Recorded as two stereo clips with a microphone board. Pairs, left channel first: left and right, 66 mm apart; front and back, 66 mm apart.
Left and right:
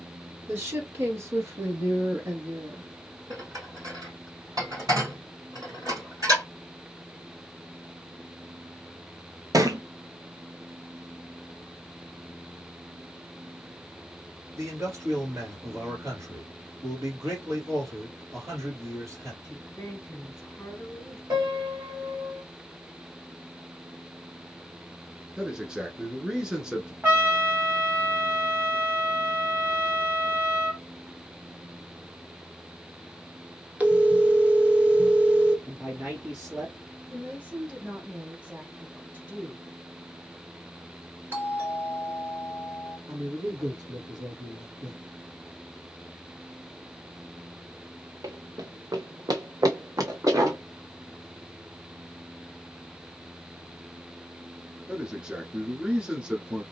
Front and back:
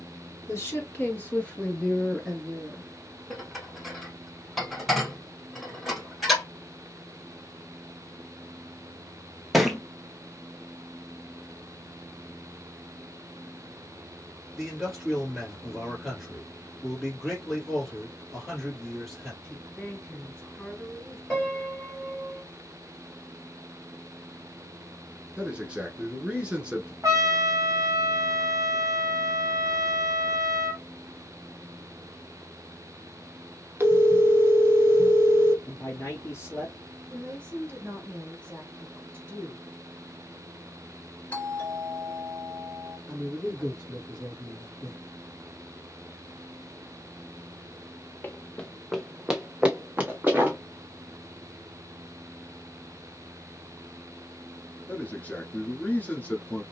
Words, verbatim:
The ship came swiftly nearer and nearer. The industrial map of our country will be greatly altered a hundred years hence. That is exactly the reason, said... And by night he slept. The mason did not know exactly what to do. I mean, it is good to represent me like that. That is exactly the reason, said Plunk.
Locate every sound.
0.5 s a woman speaking: 40° right, 2 m; by 2.9 s 105° right, 1.8 m
3.3 s dishes clattering: 90° right, 2.5 m
9.5 s a thud: 95° right, 0.8 m
14.6 s a man speaking: 90° right, 2.5 m
19.4 s a woman speaking: 70° left, 1.4 m
21.3 s a piano: 70° right, 1.7 m
25.4 s a man speaking: 150° right, 1.1 m
27.0 s a trumpet: 145° right, 1.1 m
33.8 s a phone ringing: 150° right, 0.9 m
35.6 s a man speaking: 25° right, 2.0 m
37.1 s a woman speaking: 145° right, 1.9 m
41.3 s a doorbell: 55° right, 2.5 m
43.1 s a man speaking: 100° right, 2.5 m
48.2 s running footsteps: 60° right, 0.7 m; by 50.6 s 120° right, 1.4 m
54.9 s a man speaking: 30° right, 1.3 m